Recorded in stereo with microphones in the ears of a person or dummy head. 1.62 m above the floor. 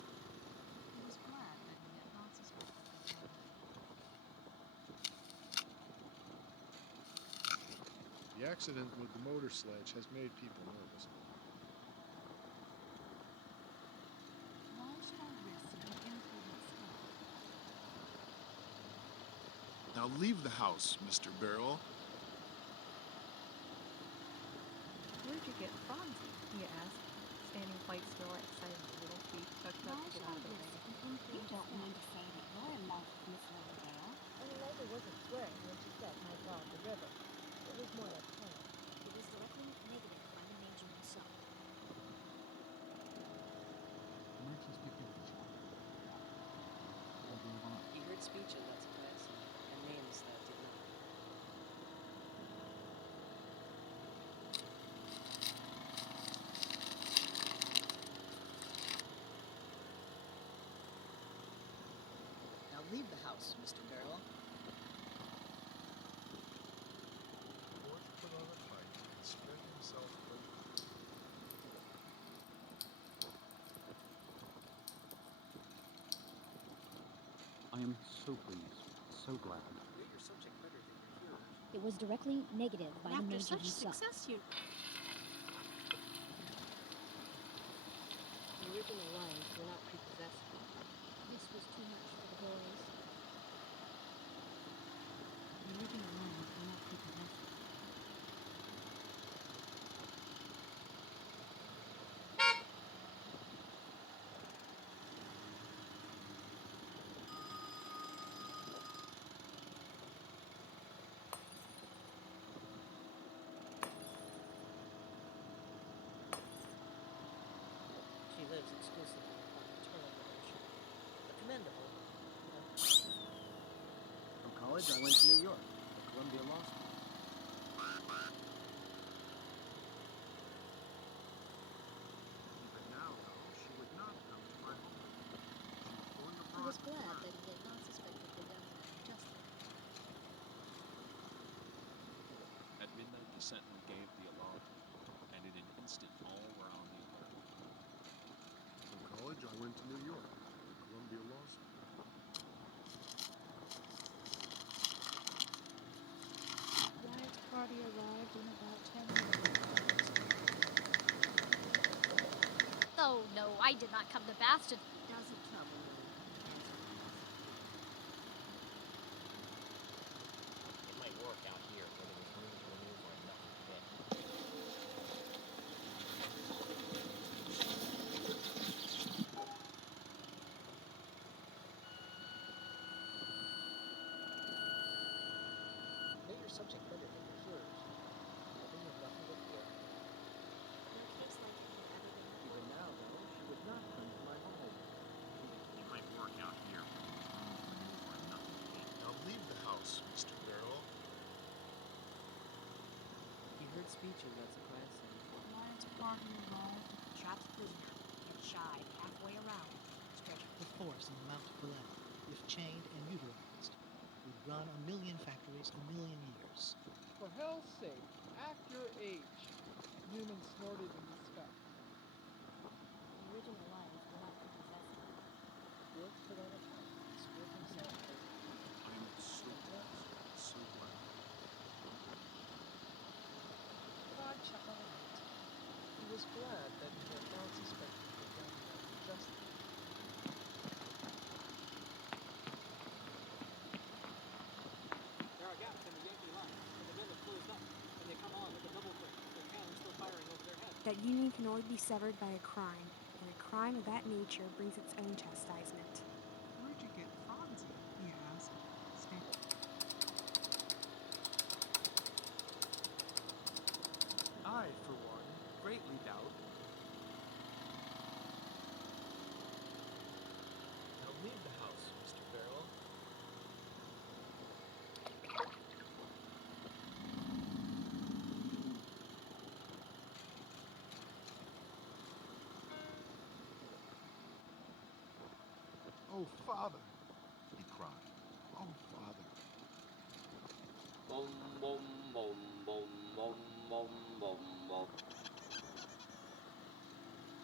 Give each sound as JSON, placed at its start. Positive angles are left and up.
{"t": 0.9, "sound": "a woman speaking", "side_deg": 70}
{"t": 2.6, "sound": "chewing", "side_deg": 55}
{"t": 8.3, "sound": "a man speaking", "side_deg": -65}
{"t": 14.7, "sound": "a woman speaking", "side_deg": 15}
{"t": 19.9, "sound": "a man speaking", "side_deg": 55}
{"t": 25.2, "sound": "a woman speaking", "side_deg": -10}
{"t": 29.8, "sound": "a woman speaking", "side_deg": -20}
{"t": 31.3, "sound": "a woman speaking", "side_deg": 30}
{"t": 34.4, "sound": "a woman speaking", "side_deg": -20}
{"t": 39.0, "sound": "a woman speaking", "side_deg": -70}
{"t": 44.4, "sound": "a man speaking", "side_deg": 25}
{"t": 47.9, "sound": "a man speaking", "side_deg": -60}
{"t": 54.5, "sound": "crumpling", "side_deg": 55}
{"t": 62.7, "sound": "a man speaking", "side_deg": 20}
{"t": 67.8, "sound": "a man speaking", "side_deg": 70}
{"t": 70.8, "sound": "dripping", "side_deg": 20}
{"t": 77.7, "sound": "a man speaking", "side_deg": -25}
{"t": 79.9, "sound": "a man speaking", "side_deg": 70}
{"t": 81.7, "sound": "a woman speaking", "side_deg": -40}
{"t": 83.0, "sound": "a woman speaking", "side_deg": -80}
{"t": 84.5, "sound": "frying", "side_deg": -5}
{"t": 88.6, "sound": "a woman speaking", "side_deg": 5}
{"t": 91.3, "sound": "a woman speaking", "side_deg": -65}
{"t": 95.6, "sound": "a woman speaking", "side_deg": 35}
{"t": 102.4, "sound": "a car horn", "side_deg": 5}
{"t": 107.3, "sound": "a phone ringing", "side_deg": -5}
{"t": 111.3, "sound": "breaking glass", "side_deg": 15}
{"t": 118.3, "sound": "a man speaking", "side_deg": 40}
{"t": 122.8, "sound": "a siren", "side_deg": 80}
{"t": 124.4, "sound": "a man speaking", "side_deg": 75}
{"t": 127.8, "sound": "an alarm", "side_deg": -70}
{"t": 132.6, "sound": "a man speaking", "side_deg": 65}
{"t": 136.6, "sound": "a woman speaking", "side_deg": -30}
{"t": 142.8, "sound": "a man speaking", "side_deg": -65}
{"t": 148.9, "sound": "a man speaking", "side_deg": 15}
{"t": 152.3, "sound": "crumpling", "side_deg": 80}
{"t": 157.0, "sound": "a woman speaking", "side_deg": 50}
{"t": 159.1, "sound": "typing on a keyboard", "side_deg": -55}
{"t": 163.0, "sound": "a woman speaking", "side_deg": 55}
{"t": 164.9, "sound": "a woman speaking", "side_deg": -75}
{"t": 170.9, "sound": "a man speaking", "side_deg": 30}
{"t": 174.1, "sound": "a bird", "side_deg": -35}
{"t": 179.4, "sound": "dishes clattering", "side_deg": 20}
{"t": 181.8, "sound": "a violin", "side_deg": 40}
{"t": 186.2, "sound": "a man speaking", "side_deg": -25}
{"t": 190.9, "sound": "a woman speaking", "side_deg": -80}
{"t": 192.4, "sound": "a man speaking", "side_deg": -40}
{"t": 195.8, "sound": "a man speaking", "side_deg": 90}
{"t": 199.0, "sound": "a man speaking", "side_deg": 80}
{"t": 203.6, "sound": "a man speaking", "side_deg": 60}
{"t": 205.4, "sound": "a woman speaking", "side_deg": 75}
{"t": 207.1, "sound": "a woman speaking", "side_deg": 80}
{"t": 210.6, "sound": "a man speaking", "side_deg": -35}
{"t": 217.2, "sound": "a woman speaking", "side_deg": 5}
{"t": 223.2, "sound": "a woman speaking", "side_deg": 30}
{"t": 225.9, "sound": "a man speaking", "side_deg": 25}
{"t": 228.8, "sound": "a man speaking", "side_deg": -85}
{"t": 234.1, "sound": "a woman speaking", "side_deg": 20}
{"t": 236.0, "sound": "a woman speaking", "side_deg": 20}
{"t": 240.2, "sound": "running footsteps", "side_deg": -15}
{"t": 245.4, "sound": "a man speaking", "side_deg": 15}
{"t": 250.8, "sound": "a woman speaking", "side_deg": 60}
{"t": 256.6, "sound": "a woman speaking", "side_deg": 65}
{"t": 259.3, "sound": "typing on a keyboard", "side_deg": 10}
{"t": 264.4, "sound": "a man speaking", "side_deg": 75}
{"t": 271.0, "sound": "a man speaking", "side_deg": -35}
{"t": 274.9, "sound": "a splash", "side_deg": 5}
{"t": 276.9, "sound": "snoring", "side_deg": 70}
{"t": 282.7, "sound": "a piano", "side_deg": 60}
{"t": 286.1, "sound": "a man speaking", "side_deg": 0}
{"t": 291.1, "sound": "singing", "side_deg": -35}
{"t": 295.0, "sound": "a squeak", "side_deg": 35}